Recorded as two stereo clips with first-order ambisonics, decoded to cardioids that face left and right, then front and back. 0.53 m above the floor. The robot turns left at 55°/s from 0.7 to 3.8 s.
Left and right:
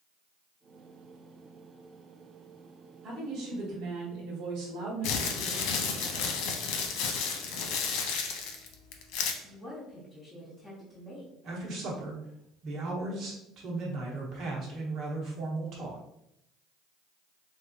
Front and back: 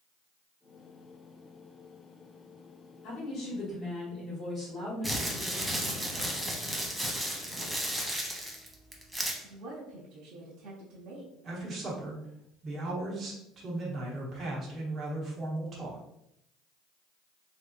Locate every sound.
3.0 s a woman speaking: 30° right, 1.4 m; by 6.0 s 70° right, 1.4 m
5.0 s crumpling: 95° left, 0.6 m
9.4 s a woman speaking: 175° right, 1.0 m
11.4 s a man speaking: 120° right, 1.1 m